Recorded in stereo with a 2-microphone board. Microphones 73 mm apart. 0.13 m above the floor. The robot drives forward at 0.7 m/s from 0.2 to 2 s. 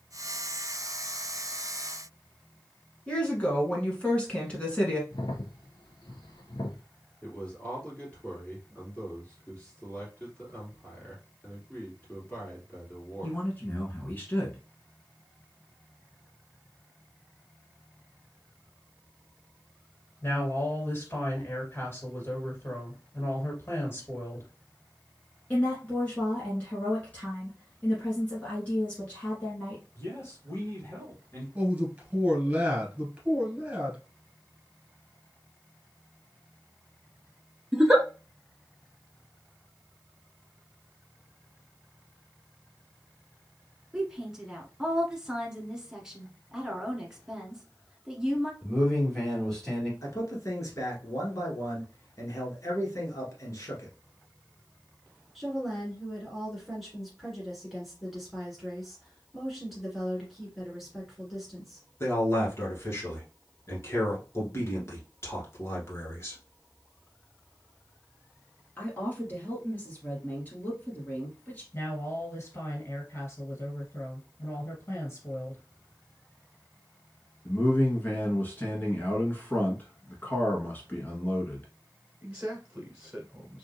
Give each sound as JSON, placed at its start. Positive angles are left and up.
{"t": 3.1, "sound": "a woman speaking", "side_deg": 20, "distance_m": 1.4}
{"t": 5.1, "sound": "a crack", "side_deg": 70, "distance_m": 0.6}
{"t": 7.2, "sound": "a man speaking", "side_deg": 20, "distance_m": 2.5}
{"t": 13.2, "sound": "a man speaking", "side_deg": 25, "distance_m": 1.2}
{"t": 20.2, "sound": "a woman speaking", "side_deg": 35, "distance_m": 2.0}
{"t": 25.5, "sound": "a woman speaking", "side_deg": 20, "distance_m": 1.5}
{"t": 29.9, "sound": "a man speaking", "side_deg": 35, "distance_m": 1.9}
{"t": 31.6, "sound": "a man speaking", "side_deg": -15, "distance_m": 1.9}
{"t": 37.7, "sound": "a giggle", "side_deg": -5, "distance_m": 0.8}
{"t": 43.9, "sound": "a woman speaking", "side_deg": -5, "distance_m": 1.1}
{"t": 48.6, "sound": "a man speaking", "side_deg": 10, "distance_m": 2.5}
{"t": 50.0, "sound": "a man speaking", "side_deg": 50, "distance_m": 1.5}
{"t": 55.4, "sound": "a woman speaking", "side_deg": 0, "distance_m": 1.9}
{"t": 62.0, "sound": "a man speaking", "side_deg": 40, "distance_m": 1.7}
{"t": 68.8, "sound": "a woman speaking", "side_deg": 25, "distance_m": 2.0}
{"t": 71.7, "sound": "a woman speaking", "side_deg": 35, "distance_m": 2.0}
{"t": 77.5, "sound": "a man speaking", "side_deg": 25, "distance_m": 1.2}
{"t": 82.2, "sound": "a man speaking", "side_deg": -15, "distance_m": 1.5}